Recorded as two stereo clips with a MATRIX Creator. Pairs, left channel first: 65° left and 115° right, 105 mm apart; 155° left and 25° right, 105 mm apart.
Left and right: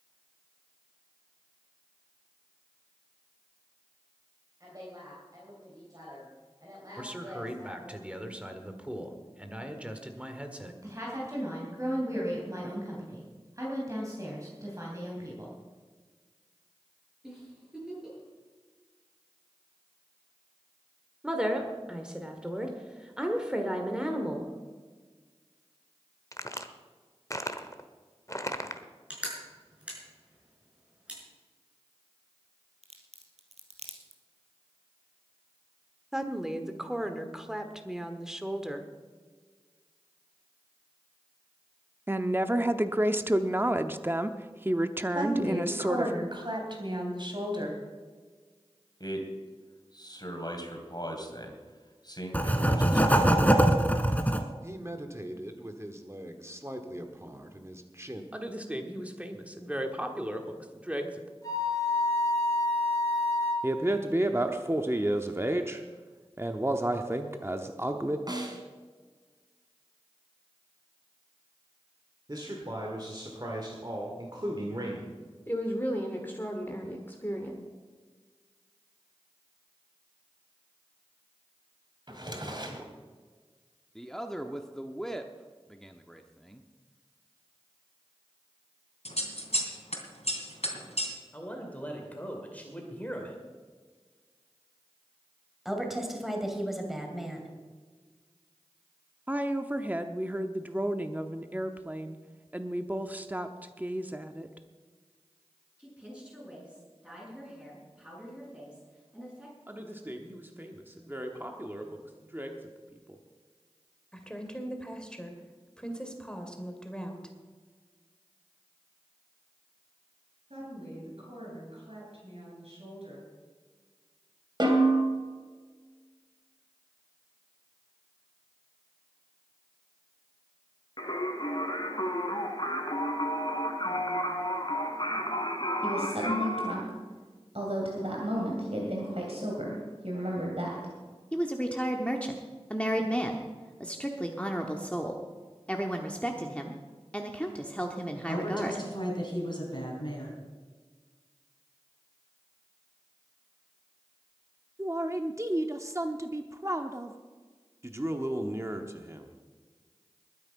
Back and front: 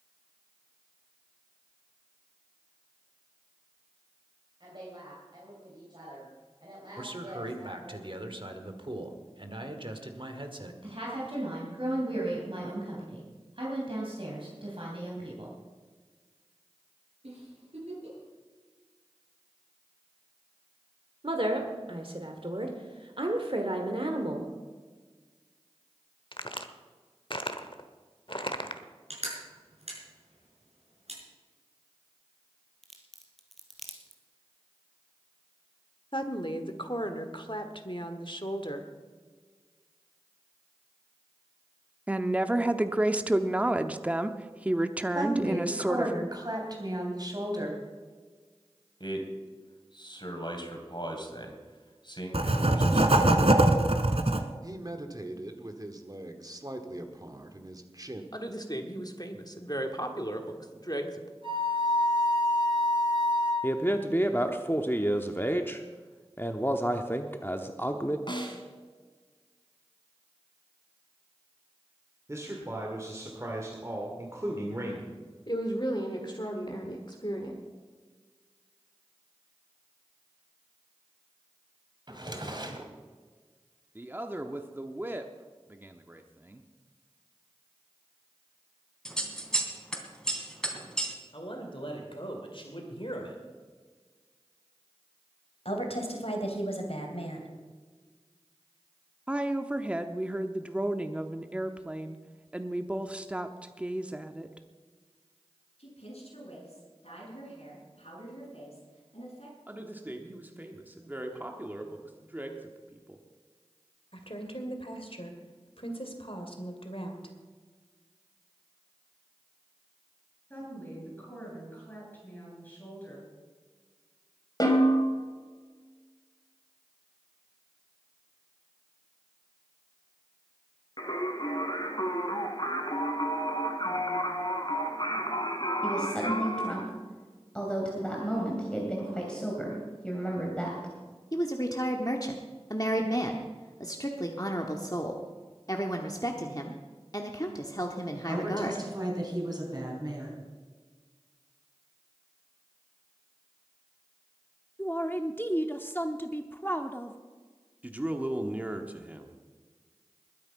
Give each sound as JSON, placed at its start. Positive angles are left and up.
{"t": 4.6, "sound": "a woman speaking", "azimuth_deg": -60, "distance_m": 3.0}
{"t": 7.0, "sound": "a man speaking", "azimuth_deg": -35, "distance_m": 1.6}
{"t": 10.8, "sound": "a woman speaking", "azimuth_deg": -55, "distance_m": 3.0}
{"t": 17.2, "sound": "a giggle", "azimuth_deg": -25, "distance_m": 7.0}
{"t": 21.2, "sound": "a woman speaking", "azimuth_deg": -30, "distance_m": 1.4}
{"t": 26.3, "sound": "a crack", "azimuth_deg": 125, "distance_m": 0.9}
{"t": 29.1, "sound": "crushing", "azimuth_deg": -35, "distance_m": 6.0}
{"t": 32.8, "sound": "a crack", "azimuth_deg": -115, "distance_m": 2.5}
{"t": 36.1, "sound": "a woman speaking", "azimuth_deg": 165, "distance_m": 1.2}
{"t": 42.1, "sound": "a woman speaking", "azimuth_deg": -80, "distance_m": 0.7}
{"t": 45.1, "sound": "a woman speaking", "azimuth_deg": -70, "distance_m": 3.5}
{"t": 49.0, "sound": "a man speaking", "azimuth_deg": 115, "distance_m": 2.5}
{"t": 52.3, "sound": "writing", "azimuth_deg": -5, "distance_m": 1.3}
{"t": 54.6, "sound": "a man speaking", "azimuth_deg": -60, "distance_m": 1.4}
{"t": 58.3, "sound": "a woman speaking", "azimuth_deg": 175, "distance_m": 1.5}
{"t": 61.4, "sound": "a flute", "azimuth_deg": 10, "distance_m": 4.0}
{"t": 63.6, "sound": "a man speaking", "azimuth_deg": -155, "distance_m": 0.8}
{"t": 68.3, "sound": "a snare drum", "azimuth_deg": -160, "distance_m": 2.0}
{"t": 72.3, "sound": "a man speaking", "azimuth_deg": -75, "distance_m": 2.0}
{"t": 75.5, "sound": "a woman speaking", "azimuth_deg": 135, "distance_m": 1.5}
{"t": 82.1, "sound": "a drawer", "azimuth_deg": -65, "distance_m": 1.9}
{"t": 84.0, "sound": "a man speaking", "azimuth_deg": -5, "distance_m": 0.8}
{"t": 89.0, "sound": "scissors", "azimuth_deg": 75, "distance_m": 2.5}
{"t": 91.3, "sound": "a man speaking", "azimuth_deg": 140, "distance_m": 2.5}
{"t": 95.7, "sound": "a woman speaking", "azimuth_deg": 160, "distance_m": 2.5}
{"t": 99.3, "sound": "a woman speaking", "azimuth_deg": -75, "distance_m": 0.7}
{"t": 105.8, "sound": "a woman speaking", "azimuth_deg": 170, "distance_m": 7.0}
{"t": 109.7, "sound": "a woman speaking", "azimuth_deg": -70, "distance_m": 1.2}
{"t": 114.1, "sound": "a woman speaking", "azimuth_deg": 150, "distance_m": 2.5}
{"t": 120.5, "sound": "a woman speaking", "azimuth_deg": -130, "distance_m": 8.5}
{"t": 124.6, "sound": "a snare drum", "azimuth_deg": -155, "distance_m": 2.5}
{"t": 131.0, "sound": "singing", "azimuth_deg": 115, "distance_m": 1.8}
{"t": 135.8, "sound": "a woman speaking", "azimuth_deg": -125, "distance_m": 2.5}
{"t": 141.3, "sound": "a woman speaking", "azimuth_deg": 140, "distance_m": 1.0}
{"t": 148.3, "sound": "a woman speaking", "azimuth_deg": 25, "distance_m": 4.5}
{"t": 154.8, "sound": "a man speaking", "azimuth_deg": -150, "distance_m": 0.7}
{"t": 157.8, "sound": "a man speaking", "azimuth_deg": -80, "distance_m": 1.0}